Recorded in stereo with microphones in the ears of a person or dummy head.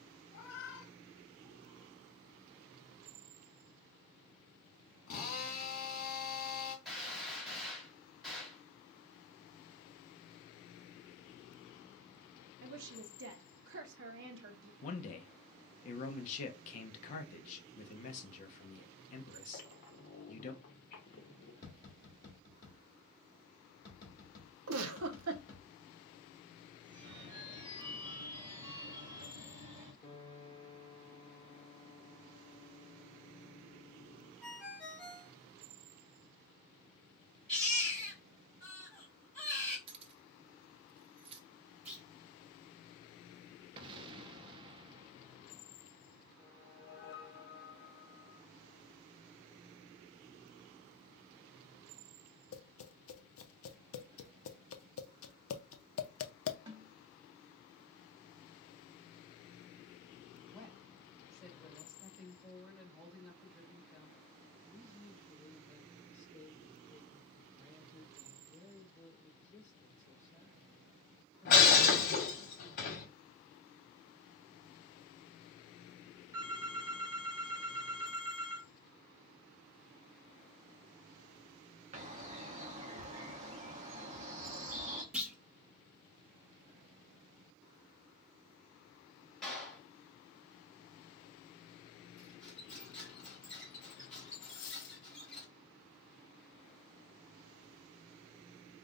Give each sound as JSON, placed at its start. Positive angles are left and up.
{"t": 0.3, "sound": "a cat meowing", "side_deg": 65, "distance_m": 1.0}
{"t": 5.1, "sound": "a drill", "side_deg": 40, "distance_m": 1.8}
{"t": 6.8, "sound": "a gunshot", "side_deg": 5, "distance_m": 2.5}
{"t": 12.6, "sound": "a woman speaking", "side_deg": -60, "distance_m": 0.7}
{"t": 14.8, "sound": "a man speaking", "side_deg": 40, "distance_m": 0.6}
{"t": 19.5, "sound": "a squeak", "side_deg": 55, "distance_m": 1.0}
{"t": 21.6, "sound": "tapping", "side_deg": 25, "distance_m": 1.8}
{"t": 24.7, "sound": "a giggle", "side_deg": -85, "distance_m": 0.6}
{"t": 26.8, "sound": "a phone ringing", "side_deg": -35, "distance_m": 1.3}
{"t": 30.0, "sound": "a piano", "side_deg": 25, "distance_m": 0.8}
{"t": 34.4, "sound": "a ringtone", "side_deg": 0, "distance_m": 1.1}
{"t": 37.5, "sound": "a baby crying", "side_deg": 5, "distance_m": 3.0}
{"t": 39.9, "sound": "keys jangling", "side_deg": -30, "distance_m": 0.5}
{"t": 41.9, "sound": "a clunk", "side_deg": -10, "distance_m": 1.6}
{"t": 43.8, "sound": "an explosion", "side_deg": -25, "distance_m": 0.5}
{"t": 46.4, "sound": "a whoosh", "side_deg": 55, "distance_m": 0.8}
{"t": 52.5, "sound": "tapping", "side_deg": 70, "distance_m": 0.6}
{"t": 56.7, "sound": "a snare drum", "side_deg": -35, "distance_m": 0.8}
{"t": 60.4, "sound": "a woman speaking", "side_deg": 5, "distance_m": 2.5}
{"t": 64.7, "sound": "a man speaking", "side_deg": 10, "distance_m": 3.0}
{"t": 71.5, "sound": "breaking glass", "side_deg": 45, "distance_m": 1.4}
{"t": 76.3, "sound": "a phone ringing", "side_deg": -20, "distance_m": 1.6}
{"t": 81.9, "sound": "a bird", "side_deg": -40, "distance_m": 0.7}
{"t": 85.1, "sound": "a clunk", "side_deg": -5, "distance_m": 0.7}
{"t": 89.4, "sound": "a clap", "side_deg": 10, "distance_m": 1.4}
{"t": 92.2, "sound": "cutlery clinking", "side_deg": 5, "distance_m": 1.9}
{"t": 94.5, "sound": "a dropped coin", "side_deg": 55, "distance_m": 1.3}